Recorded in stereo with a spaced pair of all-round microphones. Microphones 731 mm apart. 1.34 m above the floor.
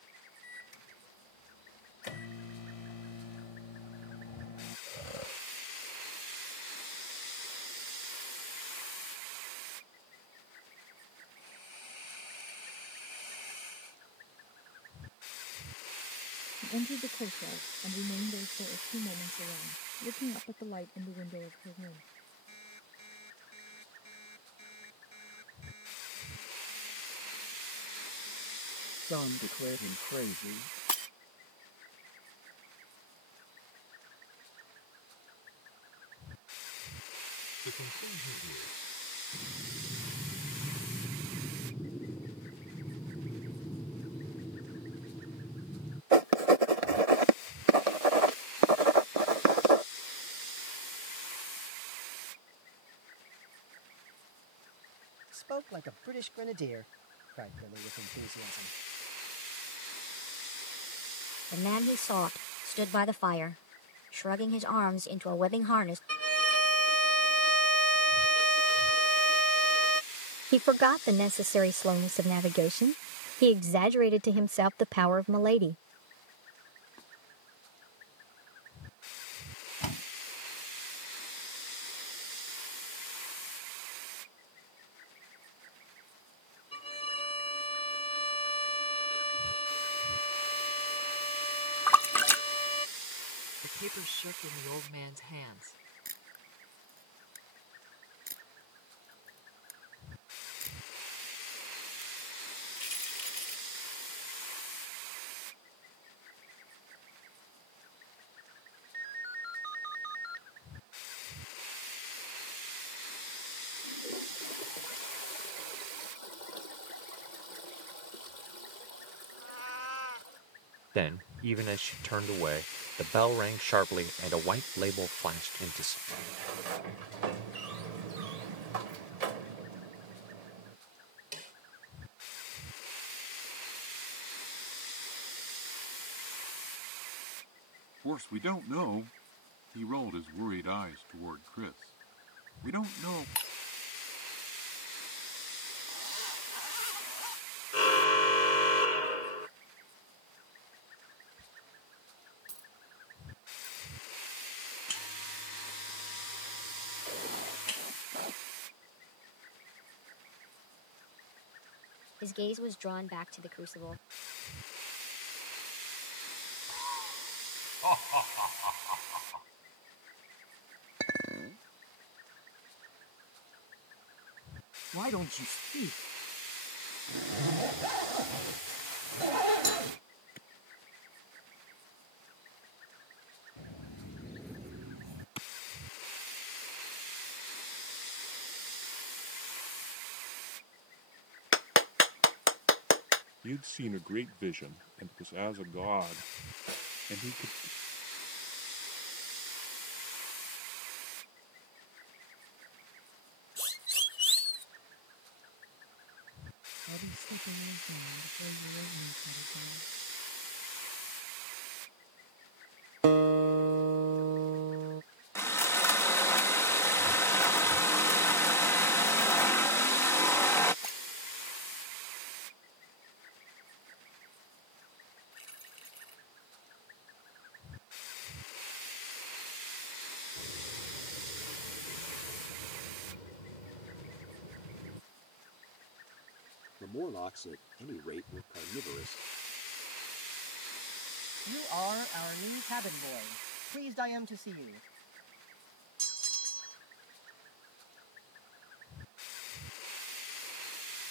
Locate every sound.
0.4 s a microwave: 50° left (ahead or behind)
4.9 s breathing: 45° right (ahead or behind)
11.4 s a hiss: 40° left (ahead or behind)
16.6 s a woman speaking: 10° left (ahead or behind)
22.5 s an alarm clock: 20° left (ahead or behind)
29.1 s a woman speaking: 55° left (ahead or behind)
30.9 s breaking glass: 20° left (ahead or behind)
37.6 s a man speaking: 30° left (ahead or behind)
39.3 s breathing: 5° left (ahead or behind)
46.1 s writing: 55° right (ahead or behind)
55.3 s a man speaking: 45° right (ahead or behind)
61.5 s a woman speaking: 55° left (ahead or behind)
66.1 s a violin: 20° right (ahead or behind)
70.5 s a woman speaking: 60° right (ahead or behind)
77.0 s tapping: 5° left (ahead or behind)
79.8 s a door slam: 40° left (ahead or behind)
86.7 s a violin: 10° left (ahead or behind)
91.9 s a splash: 5° left (ahead or behind)
93.6 s a woman speaking: 25° right (ahead or behind)
96.0 s a camera shutter: 10° right (ahead or behind)
102.8 s keys jangling: 80° left
108.9 s a ringtone: 45° right (ahead or behind)
113.8 s a toilet flushing: 75° left (ahead or behind)
119.4 s a cat meowing: 20° right (ahead or behind)
121.0 s a man speaking: 70° right (ahead or behind)
126.1 s a sliding door: 60° right (ahead or behind)
131.3 s a snare drum: 10° right (ahead or behind)
138.0 s a man speaking: 25° right (ahead or behind)
143.3 s breaking glass: 75° left (ahead or behind)
145.9 s a zipper: 30° left (ahead or behind)
147.7 s a car horn: 80° left
151.4 s a dropped coin: 25° right (ahead or behind)
154.9 s a buzzer: 30° left (ahead or behind)
157.1 s writing: 15° right (ahead or behind)
162.2 s a woman speaking: 75° left (ahead or behind)
166.7 s laughter: 70° left (ahead or behind)
171.0 s a clink: 15° right (ahead or behind)
174.9 s a man speaking: 25° left (ahead or behind)
177.1 s a zipper: 45° right (ahead or behind)
180.4 s a clap: 10° left (ahead or behind)
183.6 s footsteps: 50° left (ahead or behind); by 185.3 s 40° right (ahead or behind)
185.4 s a clap: 10° left (ahead or behind)
191.5 s a clap: 20° left (ahead or behind)
193.4 s a man speaking: 10° right (ahead or behind)
196.7 s a snare drum: 75° right (ahead or behind)
203.6 s a siren: 60° left (ahead or behind); by 204.7 s 70° left (ahead or behind)
206.9 s a woman speaking: 40° right (ahead or behind)
213.0 s a guitar: 50° right (ahead or behind)
215.3 s sawing: 5° left (ahead or behind)
220.8 s breaking glass: 40° right (ahead or behind)
225.3 s keys jangling: 30° left (ahead or behind)
230.4 s footsteps: 80° left; by 235.0 s 75° left (ahead or behind)
236.8 s a man speaking: 10° left (ahead or behind)
241.5 s a man speaking: 35° right (ahead or behind)
246.0 s a bell: 80° right